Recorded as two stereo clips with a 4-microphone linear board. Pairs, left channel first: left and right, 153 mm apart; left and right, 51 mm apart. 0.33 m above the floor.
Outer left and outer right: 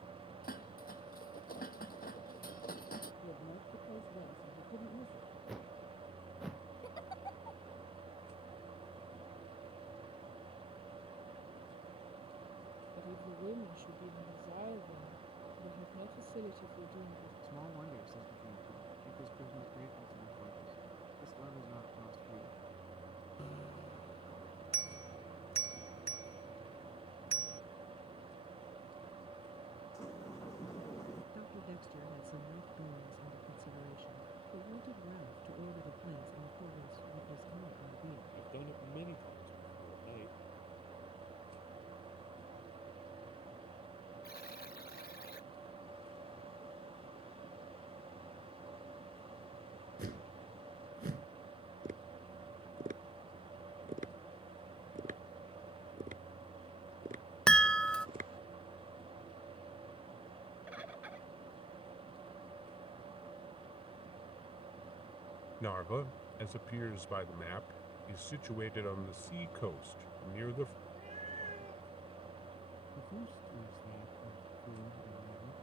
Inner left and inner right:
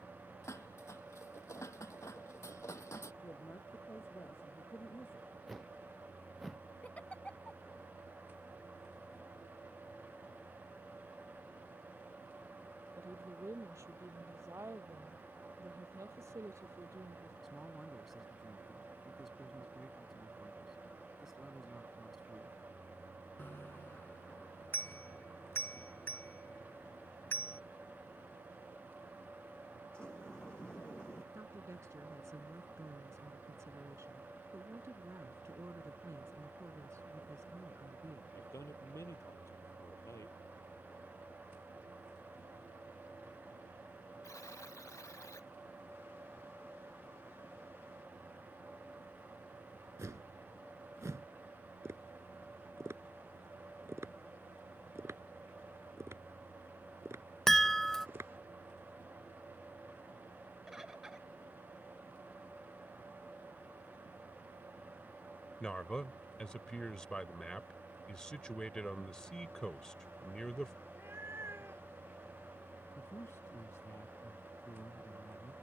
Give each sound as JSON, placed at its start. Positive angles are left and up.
{"t": 0.4, "sound": "dishes clattering", "side_deg": 70}
{"t": 3.2, "sound": "a woman speaking", "side_deg": 50}
{"t": 5.5, "sound": "a whoosh", "side_deg": 0}
{"t": 6.8, "sound": "a giggle", "side_deg": 25}
{"t": 13.0, "sound": "a woman speaking", "side_deg": -70}
{"t": 17.4, "sound": "a man speaking", "side_deg": -5}
{"t": 23.4, "sound": "a bicycle bell", "side_deg": 40}
{"t": 29.9, "sound": "a sliding door", "side_deg": 20}
{"t": 31.3, "sound": "a woman speaking", "side_deg": -75}
{"t": 38.3, "sound": "a man speaking", "side_deg": 80}
{"t": 44.2, "sound": "a buzzer", "side_deg": 80}
{"t": 50.0, "sound": "a whoosh", "side_deg": -80}
{"t": 51.9, "sound": "tapping", "side_deg": -60}
{"t": 57.5, "sound": "a chime", "side_deg": 5}
{"t": 60.7, "sound": "a bird", "side_deg": -10}
{"t": 65.6, "sound": "a man speaking", "side_deg": 15}
{"t": 70.8, "sound": "a cat meowing", "side_deg": -50}
{"t": 73.0, "sound": "a man speaking", "side_deg": 65}